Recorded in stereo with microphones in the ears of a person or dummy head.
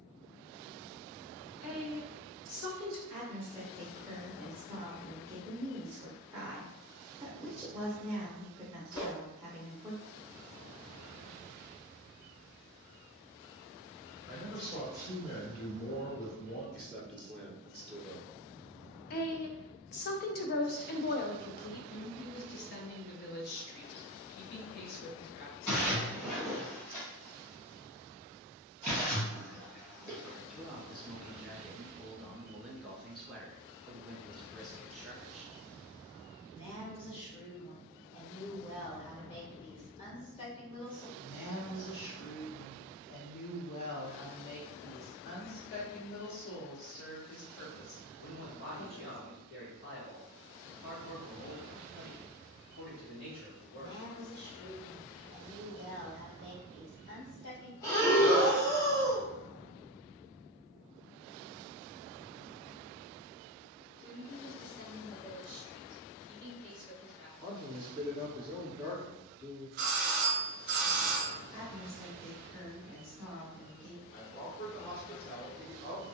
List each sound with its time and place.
1.6 s a woman speaking: 75° left (ahead or behind), 1.5 m
3.1 s a woman speaking: 10° right (ahead or behind), 0.7 m
8.9 s a whoosh: 25° left (ahead or behind), 1.2 m
14.3 s a man speaking: 50° left (ahead or behind), 1.2 m
16.7 s a man speaking: 5° left (ahead or behind), 0.7 m
19.1 s a woman speaking: 50° left (ahead or behind), 0.5 m
21.9 s a woman speaking: 55° left (ahead or behind), 0.9 m
25.7 s a splash: 10° left (ahead or behind), 1.3 m
30.3 s a man speaking: centre (ahead or behind), 1.1 m
36.5 s a woman speaking: 30° left (ahead or behind), 1.4 m
41.2 s a woman speaking: 60° left (ahead or behind), 1.0 m
48.2 s a man speaking: 65° left (ahead or behind), 1.2 m
53.7 s a woman speaking: 55° left (ahead or behind), 1.5 m
57.8 s breathing: 15° left (ahead or behind), 0.5 m
64.0 s a woman speaking: 10° left (ahead or behind), 0.8 m
67.4 s a man speaking: 55° left (ahead or behind), 1.7 m
69.8 s a doorbell: 40° right (ahead or behind), 0.9 m
71.5 s a woman speaking: 85° left, 1.6 m
74.1 s a man speaking: 45° left (ahead or behind), 1.9 m